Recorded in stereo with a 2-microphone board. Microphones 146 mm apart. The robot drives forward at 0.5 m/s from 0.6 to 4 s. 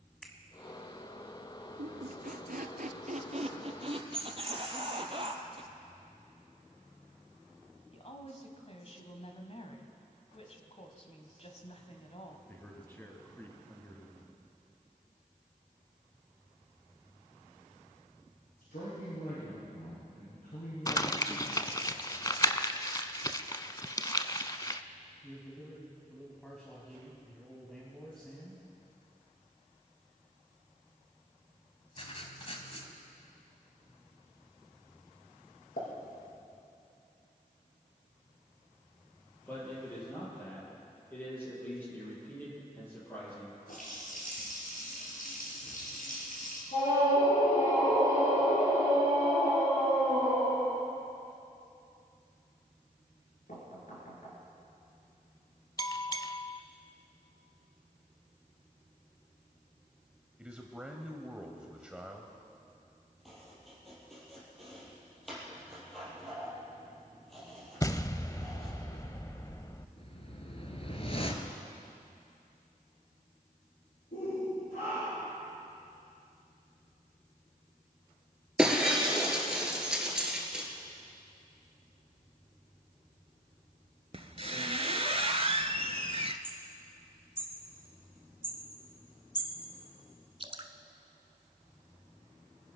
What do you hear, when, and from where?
0.2 s a finger snap: centre (ahead or behind), 1.4 m
1.8 s a squeak: 80° right, 0.8 m; by 5.7 s 40° right (ahead or behind), 1.3 m
7.9 s a woman speaking: 45° left (ahead or behind), 1.7 m
12.5 s a man speaking: 15° left (ahead or behind), 1.9 m
18.6 s a man speaking: 80° left, 6.5 m
20.9 s crumpling: 25° left (ahead or behind), 0.5 m
25.2 s a man speaking: 5° left (ahead or behind), 2 m
32.0 s writing: 40° left (ahead or behind), 1.4 m
35.8 s a pop: 75° left (ahead or behind), 5.5 m
39.5 s a man speaking: 15° left (ahead or behind), 6.5 m
43.7 s a running tap: 65° left (ahead or behind), 4 m
46.7 s a scream: 70° left (ahead or behind), 4 m
53.5 s knocking: 60° left (ahead or behind), 3.5 m
55.8 s a bell: 25° left (ahead or behind), 0.6 m
60.4 s a man speaking: 5° right (ahead or behind), 1.1 m
63.2 s chopping: centre (ahead or behind), 4 m
67.8 s an explosion: 25° left (ahead or behind), 0.5 m
70.0 s a whoosh: 40° left (ahead or behind), 1.3 m
74.1 s a shout: 75° left (ahead or behind), 4.5 m
78.6 s breaking glass: 5° right (ahead or behind), 2.0 m
84.1 s a squeak: 45° right (ahead or behind), 0.7 m
86.4 s hammering: 15° right (ahead or behind), 1.9 m
90.4 s dripping: 40° right (ahead or behind), 0.9 m